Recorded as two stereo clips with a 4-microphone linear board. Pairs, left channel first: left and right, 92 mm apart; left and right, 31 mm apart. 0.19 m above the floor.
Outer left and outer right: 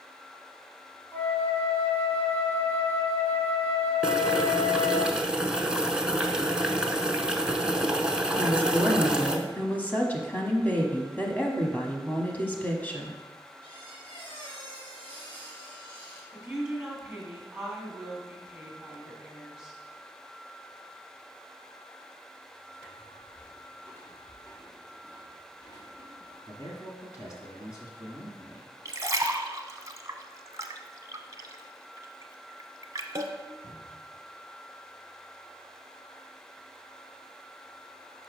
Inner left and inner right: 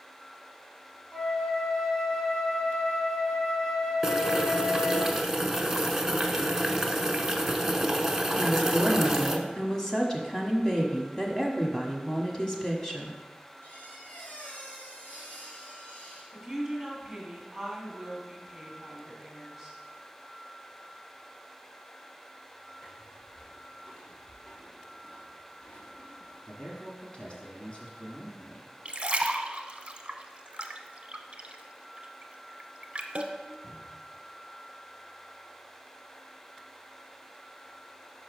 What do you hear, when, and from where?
1.1 s a flute: 20° left (ahead or behind), 0.8 m
4.0 s boiling: 10° right (ahead or behind), 0.8 m
8.4 s a woman speaking: 20° left (ahead or behind), 1.1 m
13.6 s a squeak: 70° left (ahead or behind), 2.5 m
16.3 s a woman speaking: 10° right (ahead or behind), 1.8 m
22.8 s footsteps: 10° left (ahead or behind), 3 m; by 26.4 s 50° left (ahead or behind), 3 m
26.5 s a man speaking: 35° left (ahead or behind), 1.7 m
28.9 s a splash: 40° right (ahead or behind), 0.7 m
33.6 s a cupboard door: 45° left (ahead or behind), 2 m